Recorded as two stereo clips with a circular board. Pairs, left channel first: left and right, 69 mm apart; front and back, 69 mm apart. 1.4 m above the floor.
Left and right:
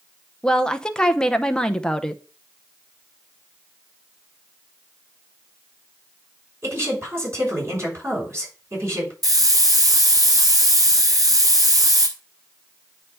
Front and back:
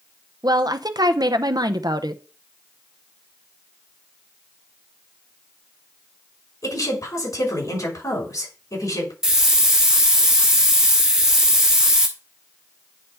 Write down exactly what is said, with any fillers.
Well, I think I've made up my mind about it. If he should positively interpose, if he should...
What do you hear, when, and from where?
0.4 s a woman speaking: 170° left, 0.6 m
6.6 s a woman speaking: 40° right, 6 m
9.2 s a hiss: 100° right, 1.9 m